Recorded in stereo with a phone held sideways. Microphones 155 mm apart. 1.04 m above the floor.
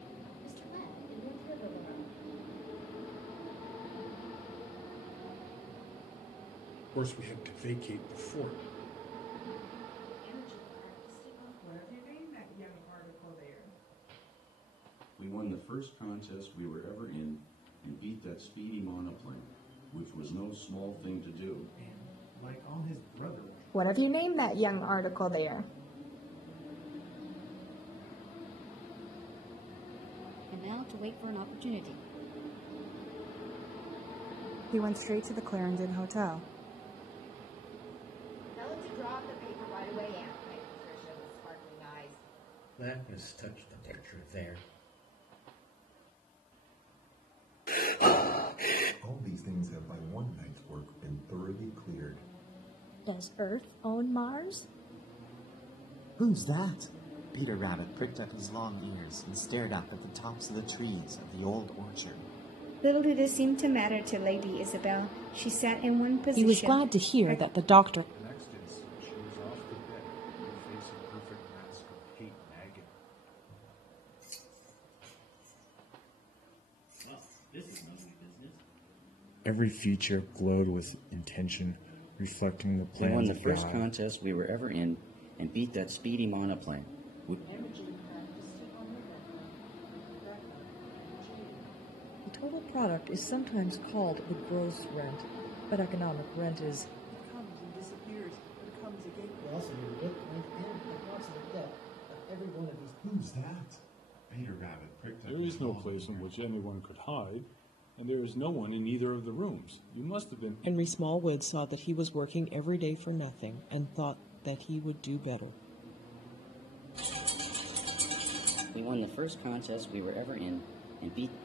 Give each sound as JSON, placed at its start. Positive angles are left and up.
{"t": 0.4, "sound": "a woman speaking", "side_deg": 65, "distance_m": 3.5}
{"t": 7.0, "sound": "a man speaking", "side_deg": 75, "distance_m": 2.5}
{"t": 10.2, "sound": "a woman speaking", "side_deg": 35, "distance_m": 10.0}
{"t": 11.6, "sound": "a woman speaking", "side_deg": 70, "distance_m": 6.5}
{"t": 15.2, "sound": "a man speaking", "side_deg": 30, "distance_m": 7.0}
{"t": 21.8, "sound": "a man speaking", "side_deg": 60, "distance_m": 8.0}
{"t": 23.7, "sound": "a woman speaking", "side_deg": 30, "distance_m": 1.1}
{"t": 30.5, "sound": "a woman speaking", "side_deg": -45, "distance_m": 1.4}
{"t": 34.7, "sound": "a woman speaking", "side_deg": -20, "distance_m": 0.9}
{"t": 38.6, "sound": "a woman speaking", "side_deg": 10, "distance_m": 4.5}
{"t": 42.8, "sound": "a man speaking", "side_deg": 85, "distance_m": 4.0}
{"t": 47.7, "sound": "breathing", "side_deg": 70, "distance_m": 1.2}
{"t": 49.0, "sound": "a man speaking", "side_deg": -15, "distance_m": 4.5}
{"t": 53.1, "sound": "a woman speaking", "side_deg": 30, "distance_m": 0.8}
{"t": 56.2, "sound": "a man speaking", "side_deg": 30, "distance_m": 1.3}
{"t": 62.8, "sound": "a woman speaking", "side_deg": -55, "distance_m": 1.6}
{"t": 66.4, "sound": "a woman speaking", "side_deg": -35, "distance_m": 0.6}
{"t": 68.1, "sound": "a man speaking", "side_deg": 10, "distance_m": 3.0}
{"t": 73.5, "sound": "scissors", "side_deg": 55, "distance_m": 8.0}
{"t": 77.0, "sound": "a man speaking", "side_deg": 65, "distance_m": 8.5}
{"t": 79.5, "sound": "a man speaking", "side_deg": 65, "distance_m": 0.5}
{"t": 83.0, "sound": "a man speaking", "side_deg": -60, "distance_m": 1.1}
{"t": 87.5, "sound": "a woman speaking", "side_deg": 30, "distance_m": 3.0}
{"t": 92.3, "sound": "a woman speaking", "side_deg": 65, "distance_m": 0.8}
{"t": 97.1, "sound": "a woman speaking", "side_deg": -15, "distance_m": 3.0}
{"t": 99.4, "sound": "a man speaking", "side_deg": -45, "distance_m": 4.0}
{"t": 103.0, "sound": "a man speaking", "side_deg": 50, "distance_m": 6.0}
{"t": 105.3, "sound": "a man speaking", "side_deg": 40, "distance_m": 1.2}
{"t": 110.6, "sound": "a woman speaking", "side_deg": 45, "distance_m": 0.5}
{"t": 117.0, "sound": "a bird", "side_deg": -40, "distance_m": 2.0}
{"t": 118.7, "sound": "a man speaking", "side_deg": -45, "distance_m": 1.2}